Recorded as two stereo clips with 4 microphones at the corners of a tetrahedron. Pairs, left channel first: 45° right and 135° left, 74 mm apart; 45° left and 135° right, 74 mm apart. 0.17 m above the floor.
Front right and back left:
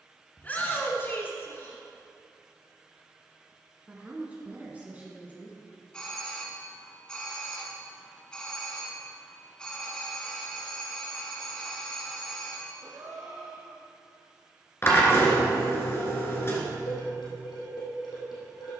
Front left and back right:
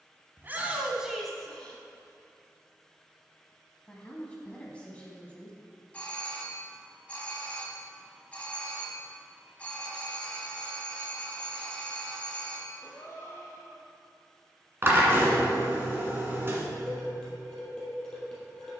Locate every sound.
0.4 s a shout: 95° right, 1.6 m; by 1.8 s 15° right, 1.6 m
3.9 s a woman speaking: 95° left, 1.1 m
5.9 s a doorbell: 10° left, 1.6 m
12.8 s a gasp: 95° left, 2 m
14.8 s a drill: 85° right, 1.9 m
16.9 s dishes clattering: 35° right, 3.5 m